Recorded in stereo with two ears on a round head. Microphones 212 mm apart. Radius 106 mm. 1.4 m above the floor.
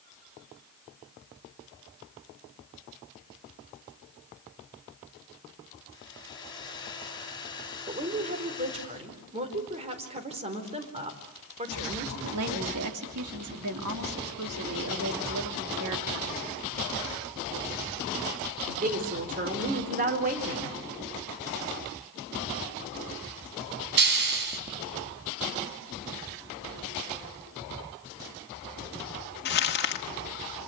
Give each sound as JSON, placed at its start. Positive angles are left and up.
{"t": 5.9, "sound": "a hair dryer", "side_deg": 20, "distance_m": 6.5}
{"t": 7.9, "sound": "a woman speaking", "side_deg": -25, "distance_m": 4.0}
{"t": 12.2, "sound": "a woman speaking", "side_deg": -70, "distance_m": 3.5}
{"t": 18.7, "sound": "a woman speaking", "side_deg": -40, "distance_m": 4.0}
{"t": 24.0, "sound": "a hiss", "side_deg": -50, "distance_m": 3.0}
{"t": 29.4, "sound": "crumpling", "side_deg": 45, "distance_m": 1.9}